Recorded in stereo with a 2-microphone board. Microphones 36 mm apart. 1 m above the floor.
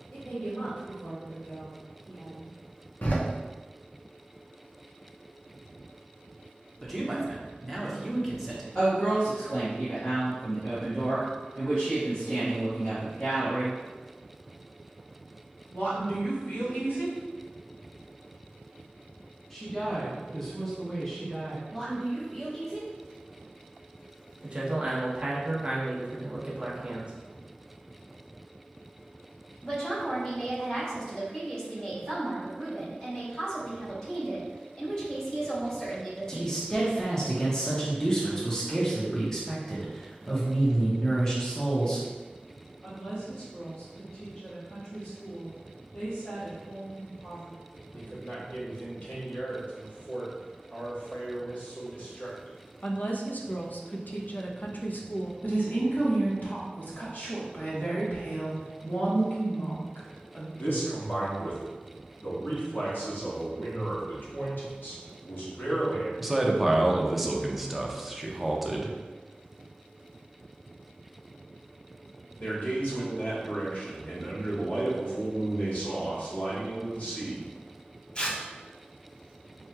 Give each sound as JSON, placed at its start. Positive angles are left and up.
{"t": 0.1, "sound": "a woman speaking", "side_deg": 40, "distance_m": 1.8}
{"t": 3.0, "sound": "a door slam", "side_deg": 50, "distance_m": 0.7}
{"t": 6.8, "sound": "a man speaking", "side_deg": 0, "distance_m": 0.9}
{"t": 8.8, "sound": "a woman speaking", "side_deg": 60, "distance_m": 1.3}
{"t": 15.7, "sound": "a woman speaking", "side_deg": 75, "distance_m": 1.5}
{"t": 19.5, "sound": "a woman speaking", "side_deg": 5, "distance_m": 1.1}
{"t": 21.7, "sound": "a woman speaking", "side_deg": 10, "distance_m": 0.6}
{"t": 24.4, "sound": "a man speaking", "side_deg": -35, "distance_m": 0.9}
{"t": 29.6, "sound": "a woman speaking", "side_deg": 25, "distance_m": 1.9}
{"t": 36.3, "sound": "a man speaking", "side_deg": 15, "distance_m": 0.8}
{"t": 42.8, "sound": "a woman speaking", "side_deg": 35, "distance_m": 1.5}
{"t": 47.9, "sound": "a man speaking", "side_deg": 55, "distance_m": 1.4}
{"t": 52.8, "sound": "a woman speaking", "side_deg": 60, "distance_m": 0.5}
{"t": 55.4, "sound": "a woman speaking", "side_deg": 55, "distance_m": 1.1}
{"t": 60.6, "sound": "a man speaking", "side_deg": 85, "distance_m": 1.5}
{"t": 66.2, "sound": "a man speaking", "side_deg": 0, "distance_m": 0.5}
{"t": 72.4, "sound": "a man speaking", "side_deg": 50, "distance_m": 1.3}
{"t": 78.2, "sound": "tearing paper", "side_deg": 30, "distance_m": 0.6}